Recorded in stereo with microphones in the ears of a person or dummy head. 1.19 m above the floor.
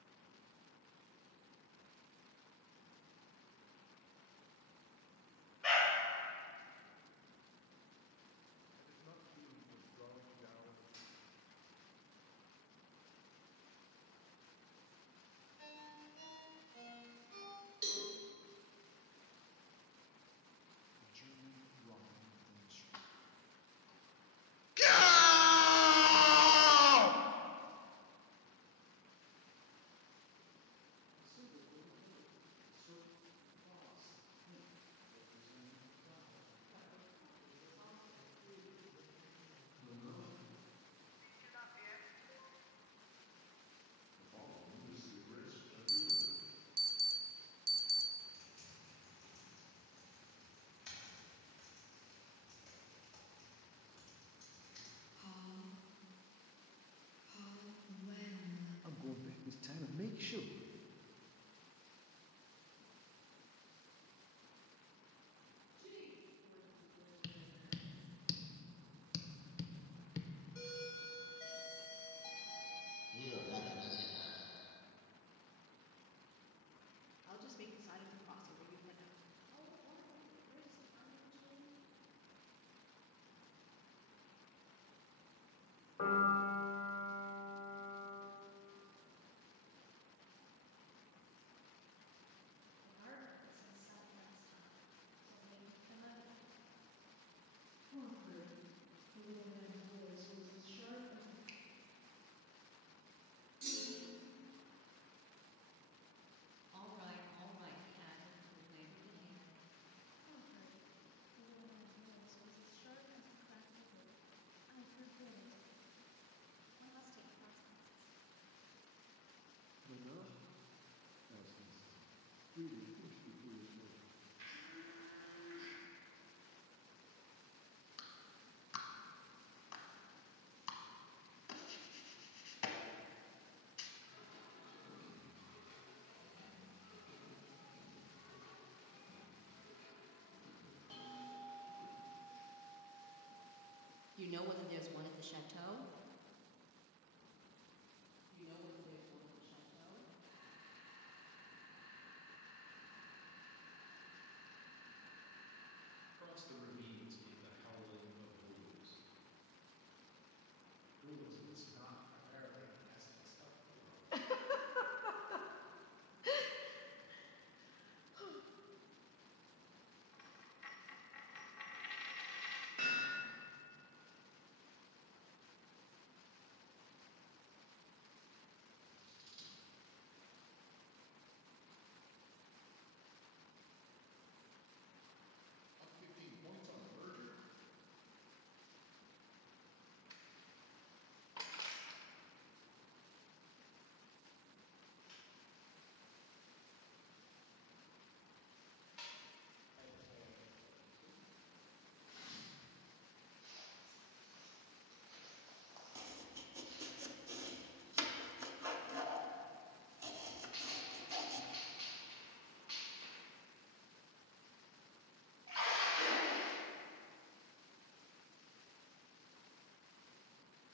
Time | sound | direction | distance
5.6 | a dog barking | centre (ahead or behind) | 2 m
8.8 | a man speaking | 60° left (ahead or behind) | 0.8 m
10.9 | a dropped coin | 25° right (ahead or behind) | 3 m
15.6 | a ringtone | 55° right (ahead or behind) | 1.9 m
17.8 | a cowbell | 70° right (ahead or behind) | 3 m
21.0 | a man speaking | 5° left (ahead or behind) | 0.8 m
22.9 | keys jangling | 10° left (ahead or behind) | 0.8 m
24.8 | a scream | 70° left (ahead or behind) | 0.6 m
31.2 | a man speaking | 65° right (ahead or behind) | 1.0 m
36.6 | a woman speaking | 20° right (ahead or behind) | 2.5 m
39.8 | a man speaking | 45° left (ahead or behind) | 2.5 m
41.1 | a man speaking | 20° left (ahead or behind) | 0.6 m
44.2 | a man speaking | 15° left (ahead or behind) | 1.5 m
45.9 | an alarm | 45° right (ahead or behind) | 0.7 m
48.3 | typing on a keyboard | 5° left (ahead or behind) | 3 m
55.1 | a woman speaking | 15° left (ahead or behind) | 2.0 m
58.8 | a man speaking | 10° right (ahead or behind) | 0.6 m
65.8 | a woman speaking | 50° right (ahead or behind) | 3 m
67.2 | tapping | 15° left (ahead or behind) | 0.5 m
70.5 | a doorbell | 25° left (ahead or behind) | 0.9 m
77.3 | a woman speaking | 40° left (ahead or behind) | 0.8 m
79.5 | a woman speaking | 25° right (ahead or behind) | 2.5 m
86.0 | a piano | 35° left (ahead or behind) | 1.9 m
92.8 | a woman speaking | 50° right (ahead or behind) | 0.9 m
97.9 | a woman speaking | 30° right (ahead or behind) | 1.9 m
101.5 | a finger snap | 80° right | 0.9 m
103.6 | a clunk | 70° right (ahead or behind) | 2.5 m
106.7 | a woman speaking | 30° right (ahead or behind) | 2 m
110.2 | a woman speaking | 60° left (ahead or behind) | 1.1 m
116.8 | a woman speaking | 75° right (ahead or behind) | 1.3 m
119.8 | a man speaking | 35° right (ahead or behind) | 0.5 m
124.4 | a blender | 65° right (ahead or behind) | 1.7 m
128.0 | a clap | 75° left (ahead or behind) | 1.0 m
134.1 | singing | 45° left (ahead or behind) | 3.5 m
140.9 | a bell | 35° right (ahead or behind) | 1.9 m
144.2 | a woman speaking | 65° right (ahead or behind) | 0.7 m
148.3 | a woman speaking | 25° right (ahead or behind) | 1.3 m
150.2 | breathing | 30° right (ahead or behind) | 3.5 m
156.2 | a man speaking | 65° right (ahead or behind) | 1.2 m
161.0 | a man speaking | 30° right (ahead or behind) | 2.5 m
164.1 | a giggle | 20° left (ahead or behind) | 0.5 m
170.1 | a dropped coin | 5° left (ahead or behind) | 0.8 m
172.8 | hammering | 45° right (ahead or behind) | 1.4 m
178.9 | scissors | 55° right (ahead or behind) | 3 m
185.8 | a man speaking | 35° right (ahead or behind) | 1.0 m
190.1 | crushing | 20° right (ahead or behind) | 0.8 m
195.1 | a squeak | centre (ahead or behind) | 3.5 m
199.8 | tearing paper | 25° left (ahead or behind) | 1.5 m
203.4 | footsteps | 65° right (ahead or behind) | 3.5 m
205.9 | chopping | 10° right (ahead or behind) | 0.6 m
210.5 | a gunshot | 30° right (ahead or behind) | 0.9 m
215.5 | a splash | 25° right (ahead or behind) | 2.5 m